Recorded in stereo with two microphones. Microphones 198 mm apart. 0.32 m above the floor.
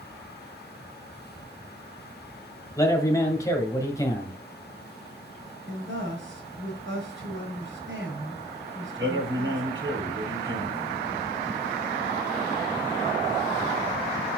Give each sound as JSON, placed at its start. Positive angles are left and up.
{"t": 2.8, "sound": "a man speaking", "side_deg": 15, "distance_m": 1.4}
{"t": 5.7, "sound": "a woman speaking", "side_deg": -75, "distance_m": 4.5}
{"t": 9.0, "sound": "a man speaking", "side_deg": -80, "distance_m": 4.5}